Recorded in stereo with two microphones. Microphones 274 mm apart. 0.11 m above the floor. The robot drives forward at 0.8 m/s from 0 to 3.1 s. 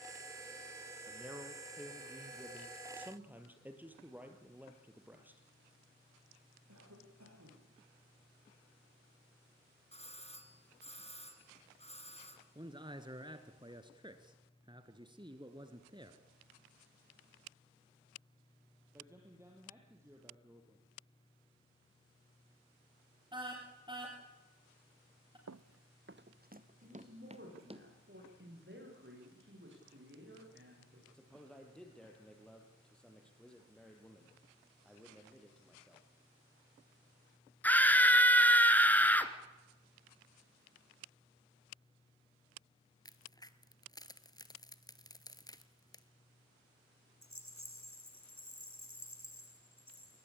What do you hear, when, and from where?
1.1 s a man speaking: 5° right (ahead or behind), 4 m
6.7 s a cough: 75° right (ahead or behind), 8.5 m
9.9 s a doorbell: 25° left (ahead or behind), 2.0 m
12.6 s a man speaking: 15° right (ahead or behind), 1.3 m
18.9 s a man speaking: 10° right (ahead or behind), 3 m
23.3 s a car horn: 15° right (ahead or behind), 6.5 m
25.5 s running footsteps: 80° right, 0.5 m; by 27.8 s 20° right (ahead or behind), 2.5 m
26.8 s a man speaking: 45° right (ahead or behind), 9.5 m
31.1 s a man speaking: 5° left (ahead or behind), 4 m
37.6 s a scream: 5° left (ahead or behind), 1.5 m
43.0 s a crack: 15° left (ahead or behind), 1.1 m
47.2 s a rattle: 80° left, 2.5 m